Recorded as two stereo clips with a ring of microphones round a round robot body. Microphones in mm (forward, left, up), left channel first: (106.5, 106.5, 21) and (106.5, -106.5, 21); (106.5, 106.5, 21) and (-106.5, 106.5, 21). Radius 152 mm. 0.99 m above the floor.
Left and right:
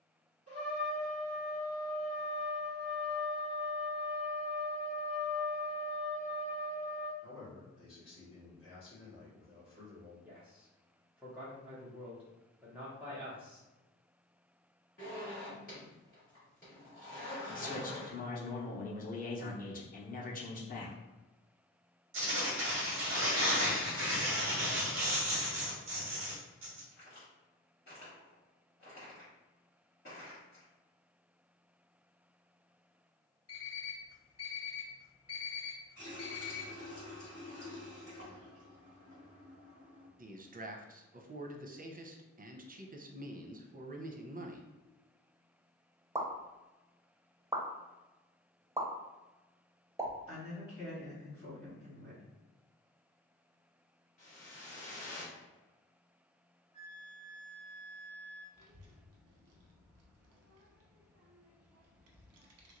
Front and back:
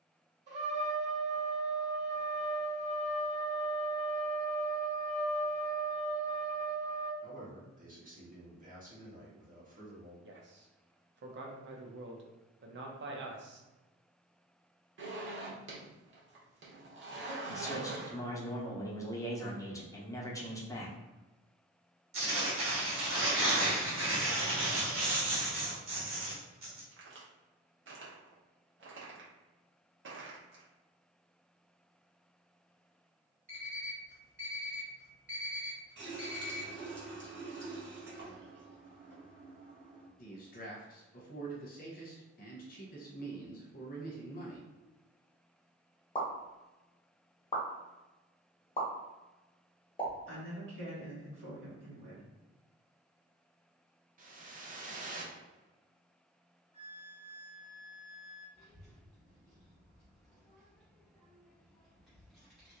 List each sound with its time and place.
0.5 s a trumpet: 140° left, 1.9 m
7.2 s a man speaking: 130° left, 1.6 m
10.2 s a man speaking: 175° right, 0.7 m
15.0 s a zipper: 150° left, 1.2 m
17.5 s a man speaking: 70° left, 1.0 m
22.1 s tearing paper: 135° right, 1.0 m
26.9 s a crack: 150° left, 1.1 m
33.5 s an alarm clock: 130° left, 1.9 m
36.0 s a running tap: 145° left, 1.4 m
40.2 s a man speaking: 45° right, 0.6 m
46.1 s a pop: 35° right, 0.7 m
50.3 s a man speaking: 165° left, 1.9 m
54.2 s a whoosh: 140° left, 0.8 m
56.7 s a flute: 120° left, 1.6 m
58.5 s a child speaking: 90° right, 0.9 m